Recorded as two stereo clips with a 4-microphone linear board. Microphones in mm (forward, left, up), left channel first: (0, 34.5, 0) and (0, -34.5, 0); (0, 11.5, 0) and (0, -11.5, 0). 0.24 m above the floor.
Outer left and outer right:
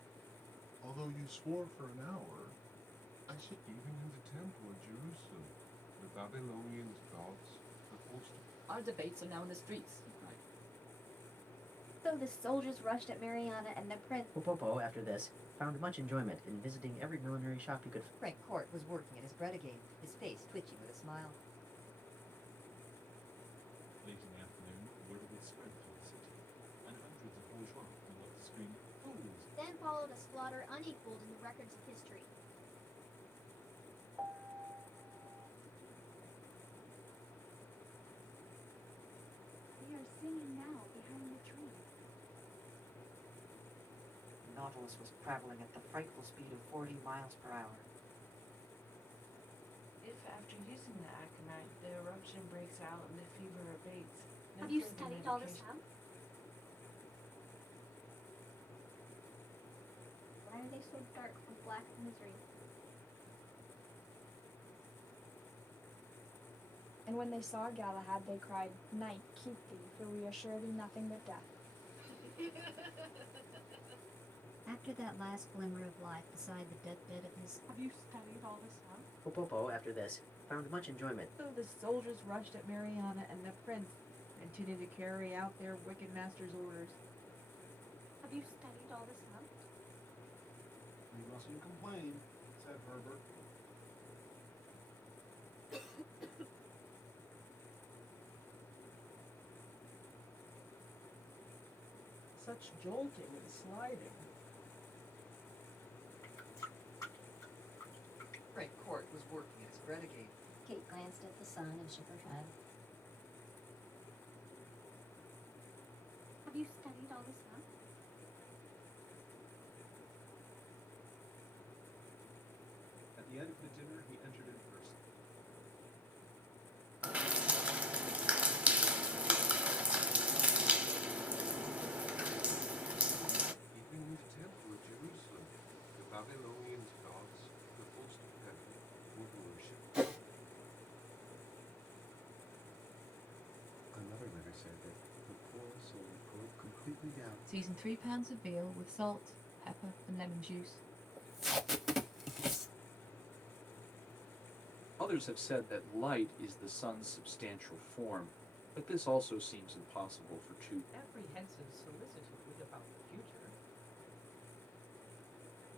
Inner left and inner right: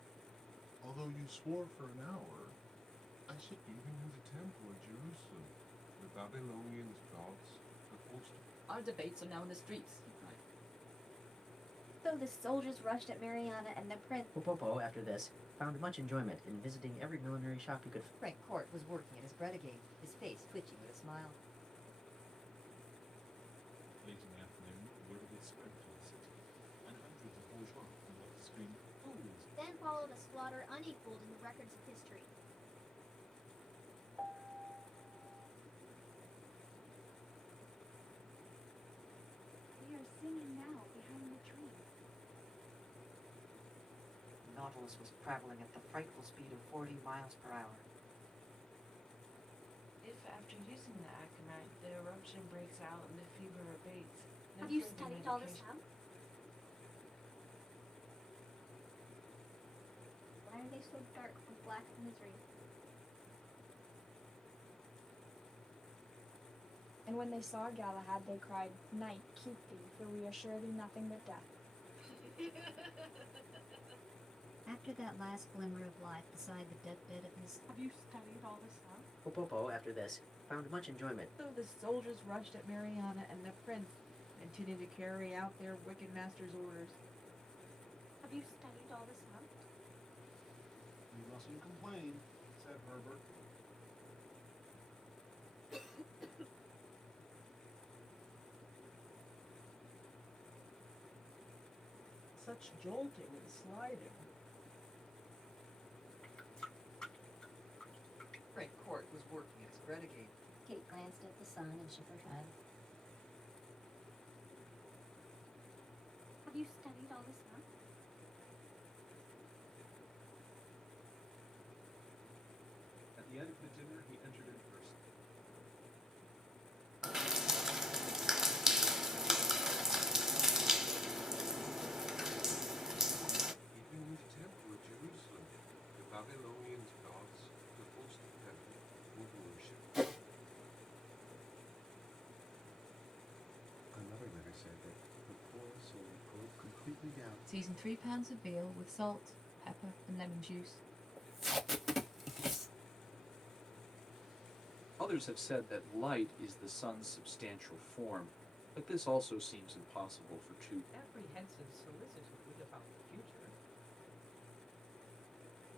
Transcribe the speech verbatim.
Although you swore for an hour, I should give him the temple at Jerusalem, the Babylonians' gods, the host. Our debates are now in the streets. Right. So the soldiers rushed at Mariana and the prince. Popopo, after this, found much enjoyment in visiting every millinery shop he could find. Frank Court was working at his bread again, his face twitching with a smile. Late in the afternoon, word was spread through the city, and hundreds of bourgeois came up to scream, "Fools!" Then followed a slaughter unequaled in the records of history. They are singing now behind the tree. The Nautilus was traveling at the frightful speed of forty miles per hour. If after using the aconite, the eruption breaks out and the fever abates... No Have you studied all this out? Why are they so dark with black misery? And when they saw Galahad, they cried, "Knight, keep thee, for we assure thee nothing but death." After that last glimmer of life beside the deathbed of his... Have you studied all this out? Popopo, after this, found much enjoyment. So the soldiers rushed at Mariana and the prince, intending to carry out their wicked master's orders. Have you studied all this out? We mustn't complain, said Herbert. Such jolting and sliding. Frank Court was working at his bread again. Kate glanced at the sun and shook her head. Have you studied all this out? At the end of the dinner, he entered in person. Even the temple of Jerusalem, the Babylonians' gods, the host of heaven, would worship. Another letter said that the poor soul broke completely down. Season three pounds of veal with salt, pepper, and lemon juice. Others have said that light is the sun's substantial form, but this also seems impossible for two apprehensive solicitude about the future.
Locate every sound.
0.8 s a man speaking: 15° left (ahead or behind), 1.2 m; by 3.6 s 45° right (ahead or behind), 1.7 m
3.7 s a man speaking: 15° right (ahead or behind), 1.1 m
8.7 s a man speaking: 45° right (ahead or behind), 1.7 m
12.0 s a woman speaking: 15° left (ahead or behind), 0.9 m
14.3 s a man speaking: 20° right (ahead or behind), 1.0 m
18.2 s a woman speaking: 5° right (ahead or behind), 1.0 m
24.0 s a man speaking: 25° right (ahead or behind), 1.7 m
29.6 s a woman speaking: 15° left (ahead or behind), 1.6 m
34.2 s a piano: 20° right (ahead or behind), 0.5 m
39.8 s a woman speaking: 30° left (ahead or behind), 2.0 m
44.4 s a man speaking: 35° right (ahead or behind), 1.7 m
50.0 s a woman speaking: 30° left (ahead or behind), 1.8 m
54.6 s a woman speaking: 10° right (ahead or behind), 1.9 m
60.5 s a woman speaking: 35° left (ahead or behind), 1.7 m
67.1 s a woman speaking: 5° left (ahead or behind), 1.4 m
72.0 s laughter: 35° right (ahead or behind), 1.5 m
74.7 s a woman speaking: 15° right (ahead or behind), 1.3 m
77.7 s a woman speaking: 40° right (ahead or behind), 1.9 m
79.2 s a man speaking: 25° left (ahead or behind), 1.2 m
81.4 s a woman speaking: 30° right (ahead or behind), 1.3 m
88.2 s a woman speaking: 20° right (ahead or behind), 1.0 m
91.1 s a man speaking: 35° left (ahead or behind), 1.5 m
95.7 s a cough: centre (ahead or behind), 1.3 m
102.4 s a woman speaking: 35° left (ahead or behind), 1.2 m
106.2 s a running tap: 45° left (ahead or behind), 1.3 m
108.5 s a woman speaking: 20° left (ahead or behind), 1.9 m
110.7 s a woman speaking: 5° left (ahead or behind), 1.8 m
116.5 s a woman speaking: 20° right (ahead or behind), 1.0 m
123.2 s a man speaking: 10° left (ahead or behind), 1.6 m
127.0 s dripping: 20° right (ahead or behind), 0.5 m
133.7 s a man speaking: 35° left (ahead or behind), 1.2 m
139.9 s a whoosh: 15° right (ahead or behind), 1.2 m
143.9 s a man speaking: 20° left (ahead or behind), 1.1 m
147.5 s a woman speaking: 15° right (ahead or behind), 1.2 m
151.2 s tape being pulled: 5° right (ahead or behind), 0.7 m
155.0 s a man speaking: 20° left (ahead or behind), 0.9 m
160.9 s a man speaking: centre (ahead or behind), 1.1 m